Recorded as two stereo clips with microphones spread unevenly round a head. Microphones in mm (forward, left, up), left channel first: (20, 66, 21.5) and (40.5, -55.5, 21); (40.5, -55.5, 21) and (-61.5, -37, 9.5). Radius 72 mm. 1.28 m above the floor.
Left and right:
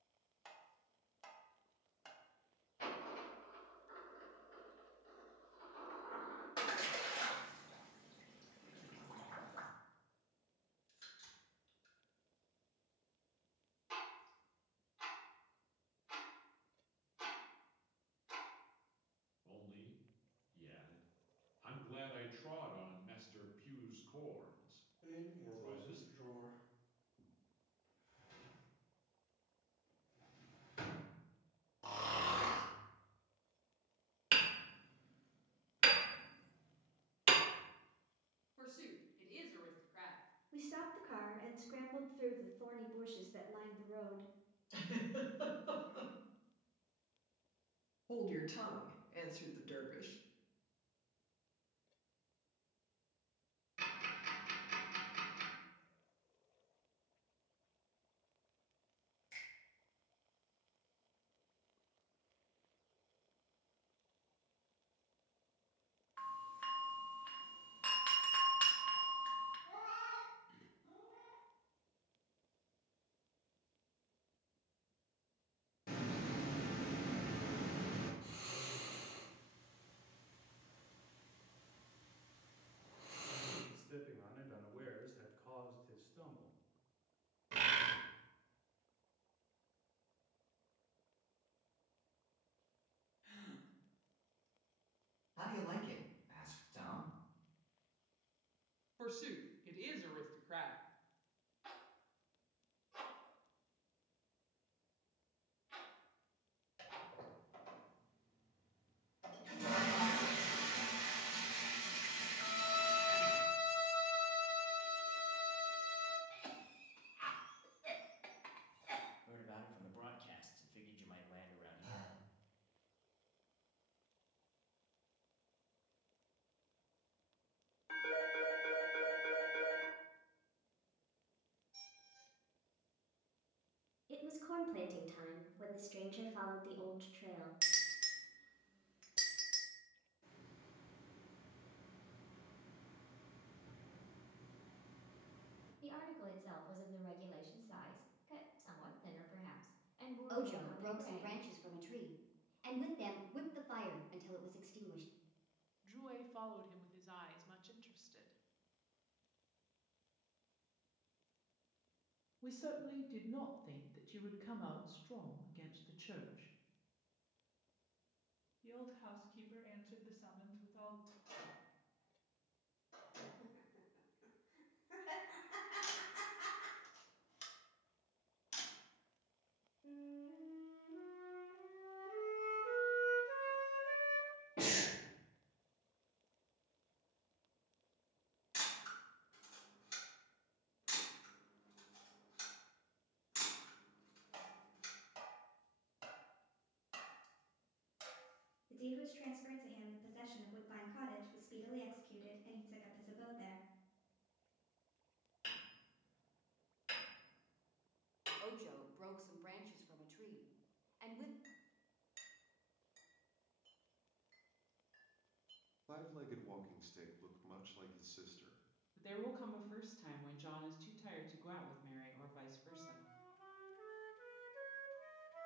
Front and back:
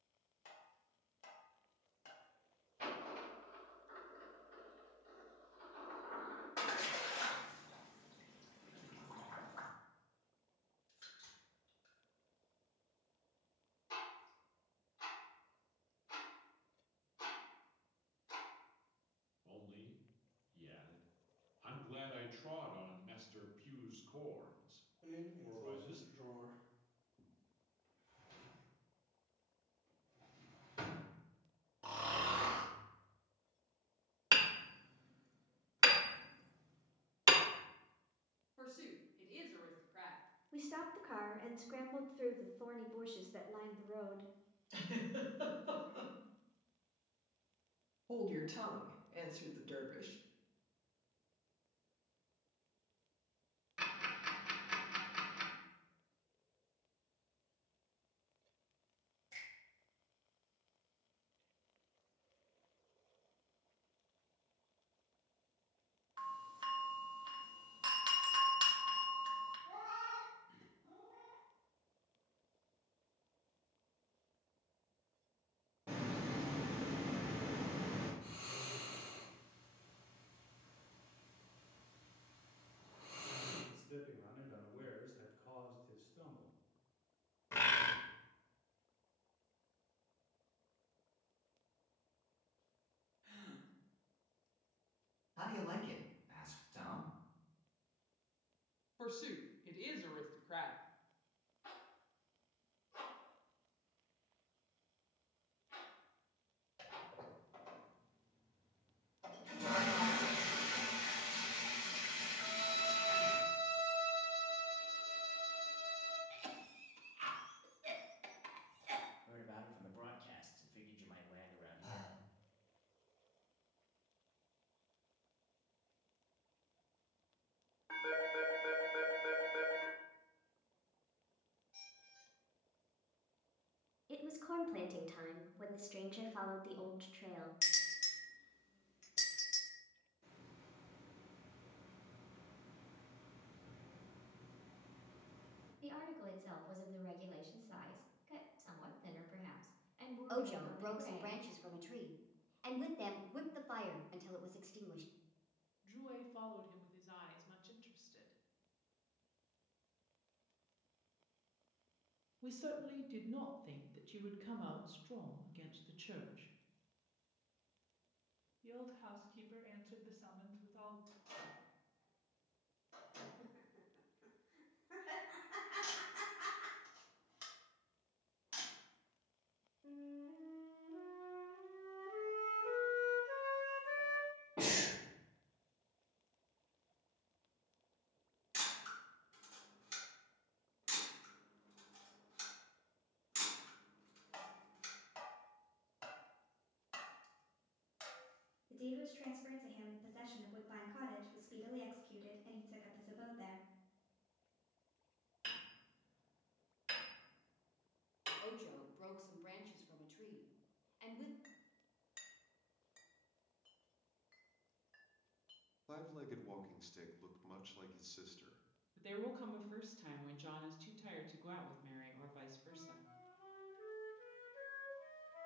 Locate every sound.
0.5 s tapping: 10° left, 0.8 m
2.8 s a dropped coin: 135° left, 1.9 m
6.6 s a splash: 55° left, 1.1 m
10.9 s a crack: 60° left, 1.6 m
13.9 s ticking: 5° left, 1.1 m
19.4 s a man speaking: straight behind, 1.0 m
25.0 s a drawer: 105° left, 2 m
31.8 s snoring: 95° left, 0.7 m
34.3 s hammering: 135° right, 0.7 m
38.6 s a woman speaking: 80° left, 1.6 m
40.5 s a woman speaking: 110° right, 0.5 m
44.7 s a giggle: 150° left, 1.7 m
48.1 s a woman speaking: 125° left, 0.9 m
53.8 s ticking: 105° right, 0.7 m
59.3 s a finger snap: 100° left, 1.5 m
66.2 s a doorbell: 175° left, 0.6 m
69.7 s a cat meowing: 115° left, 0.6 m
75.9 s a hiss: 90° left, 0.8 m
78.2 s snoring: 60° left, 1.5 m
83.7 s a man speaking: straight ahead, 1.3 m
87.5 s a bird: 80° right, 0.5 m
93.2 s a gasp: 115° left, 0.8 m
95.4 s a man speaking: 150° left, 1.7 m
99.0 s a woman speaking: 45° right, 0.6 m
101.6 s a zipper: 15° left, 0.7 m
106.8 s a toilet flushing: 105° left, 1.5 m
112.4 s a violin: 85° left, 0.5 m
116.3 s a cough: straight behind, 0.6 m
119.3 s a man speaking: 55° left, 0.8 m
121.8 s breathing: 70° right, 0.6 m
127.9 s a phone ringing: 70° left, 1.0 m
131.7 s a squeak: 110° right, 0.9 m
134.1 s a woman speaking: 115° right, 1.0 m
137.6 s a bell: straight ahead, 1.0 m
140.2 s a hiss: 130° left, 2.0 m
145.8 s a woman speaking: 160° left, 1.5 m
150.3 s a woman speaking: 125° right, 0.8 m
155.8 s a woman speaking: 5° left, 0.6 m
162.4 s a woman speaking: 170° left, 0.7 m
168.6 s a woman speaking: 145° left, 0.9 m
171.1 s a microwave: 140° left, 1.7 m
173.4 s laughter: 75° left, 1.7 m
175.8 s a camera shutter: 100° left, 0.8 m
179.8 s a flute: 150° left, 1.2 m
184.6 s breathing: 90° left, 2 m
188.5 s a camera shutter: 140° left, 2 m
194.3 s tapping: 70° right, 1.0 m
198.7 s a woman speaking: 115° left, 0.9 m
205.4 s hammering: 145° left, 1.8 m
208.4 s a woman speaking: 10° right, 0.7 m
211.4 s a clink: 105° right, 0.7 m
215.9 s a man speaking: 115° right, 0.5 m
219.0 s a woman speaking: 165° left, 0.7 m
222.7 s a flute: 10° left, 0.5 m